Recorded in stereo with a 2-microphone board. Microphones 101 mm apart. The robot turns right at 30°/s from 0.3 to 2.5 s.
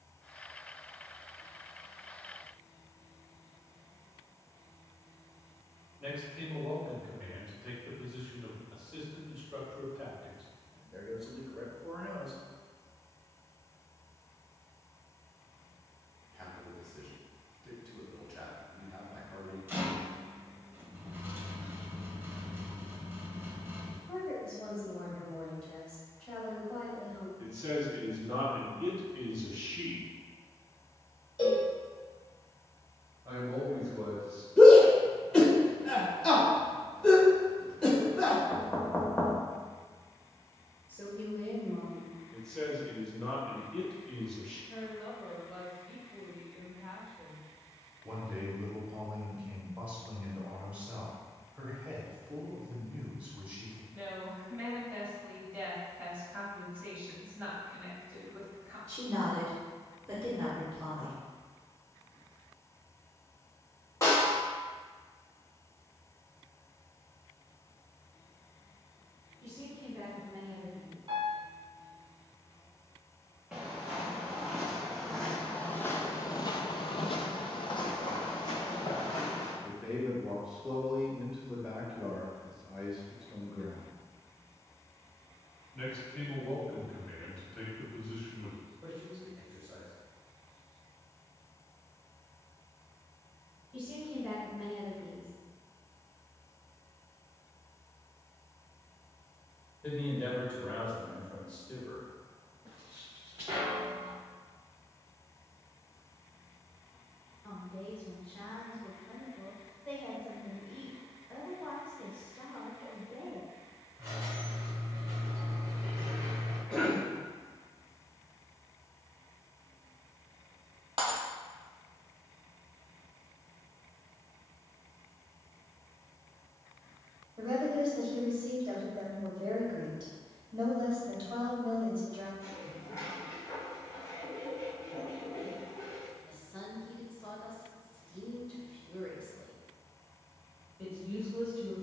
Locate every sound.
6.0 s a man speaking: 10° right (ahead or behind), 1.8 m
10.8 s a man speaking: centre (ahead or behind), 0.9 m
16.3 s a man speaking: 5° left (ahead or behind), 1.8 m
19.7 s a rattle: 20° right (ahead or behind), 0.7 m
24.1 s a woman speaking: 10° left (ahead or behind), 1.3 m
27.4 s a man speaking: 30° right (ahead or behind), 1.9 m
31.4 s a cowbell: 50° left (ahead or behind), 1.3 m
33.2 s a man speaking: 25° right (ahead or behind), 1.5 m
34.6 s a shout: 10° left (ahead or behind), 1.0 m
38.5 s knocking: 15° left (ahead or behind), 0.6 m
40.9 s a woman speaking: 20° left (ahead or behind), 0.9 m
42.3 s a man speaking: 5° left (ahead or behind), 0.9 m
44.7 s a woman speaking: 5° left (ahead or behind), 1.0 m
48.0 s a man speaking: 15° right (ahead or behind), 1.1 m
53.9 s a woman speaking: 20° right (ahead or behind), 1.8 m
58.9 s a woman speaking: 30° right (ahead or behind), 1.3 m
64.0 s a snare drum: 30° left (ahead or behind), 1.6 m
69.4 s a woman speaking: 30° right (ahead or behind), 1.6 m
71.1 s a piano: 55° right (ahead or behind), 0.7 m
73.5 s footsteps: 10° right (ahead or behind), 1.6 m; by 79.5 s 40° left (ahead or behind), 1.6 m
79.6 s a man speaking: 5° right (ahead or behind), 1.0 m
85.7 s a man speaking: 10° left (ahead or behind), 1.6 m
88.8 s a man speaking: 25° right (ahead or behind), 2.0 m
93.7 s a woman speaking: 10° right (ahead or behind), 1.3 m
99.8 s a man speaking: 15° left (ahead or behind), 1.3 m
102.7 s footsteps: 15° right (ahead or behind), 1.8 m; by 104.2 s 45° right (ahead or behind), 1.4 m
107.4 s a woman speaking: 15° left (ahead or behind), 0.8 m
114.0 s a squeak: 30° right (ahead or behind), 1.0 m
116.7 s a cough: 10° left (ahead or behind), 1.2 m
121.0 s breaking glass: 55° right (ahead or behind), 0.8 m
127.4 s a woman speaking: 45° right (ahead or behind), 1.2 m
132.4 s dishes clattering: 30° left (ahead or behind), 1.5 m
136.3 s a woman speaking: 15° left (ahead or behind), 1.1 m
140.8 s a woman speaking: 20° right (ahead or behind), 1.1 m